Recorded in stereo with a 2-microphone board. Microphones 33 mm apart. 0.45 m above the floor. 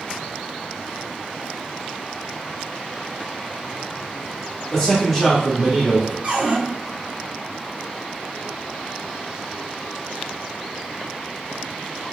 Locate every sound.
4.7 s a man speaking: 20° left (ahead or behind), 1.0 m; by 6.1 s 30° right (ahead or behind), 1.2 m
6.2 s a cupboard door: 50° right (ahead or behind), 1.7 m